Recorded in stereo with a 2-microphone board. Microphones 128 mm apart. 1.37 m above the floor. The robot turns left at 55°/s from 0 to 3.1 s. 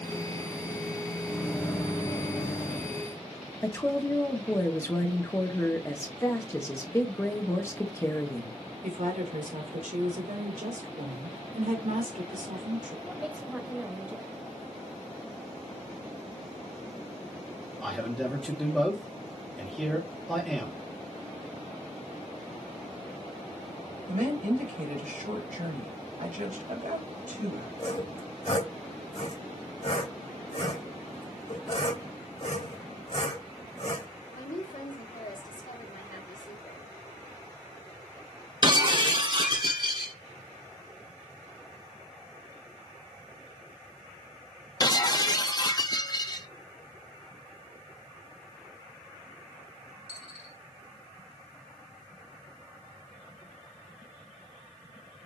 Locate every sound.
1.3 s a microwave: 170° right, 1.0 m; by 2.9 s 100° left, 1.0 m
3.6 s a woman speaking: 20° left (ahead or behind), 1.2 m
8.8 s a woman speaking: 80° right, 1.9 m
13.1 s a woman speaking: 10° right (ahead or behind), 1.7 m
17.8 s a man speaking: 5° left (ahead or behind), 1.3 m
24.1 s a woman speaking: 85° right, 2.5 m
27.8 s sawing: 60° left (ahead or behind), 2.5 m
34.3 s a woman speaking: 80° left, 1.8 m
38.6 s breaking glass: 40° right (ahead or behind), 1.6 m
44.8 s breaking glass: 30° left (ahead or behind), 0.5 m
50.1 s a dropped coin: 55° right (ahead or behind), 3.5 m